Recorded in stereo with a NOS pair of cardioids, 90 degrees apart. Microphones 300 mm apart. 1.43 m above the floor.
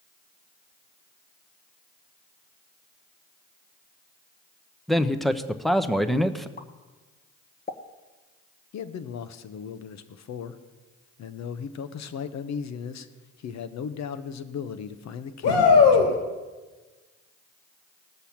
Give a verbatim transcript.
Then he touched the plasmoid and it fell. He had been lost in the wilderness before, and though he felt a slight uneasiness, he had no doubt of his ability to find the cave.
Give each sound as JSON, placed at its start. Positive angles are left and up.
{"t": 4.9, "sound": "a man speaking", "azimuth_deg": 0, "distance_m": 0.8}
{"t": 6.6, "sound": "a pop", "azimuth_deg": 30, "distance_m": 1.1}
{"t": 8.7, "sound": "a man speaking", "azimuth_deg": 65, "distance_m": 1.0}
{"t": 15.4, "sound": "a shout", "azimuth_deg": 70, "distance_m": 2.5}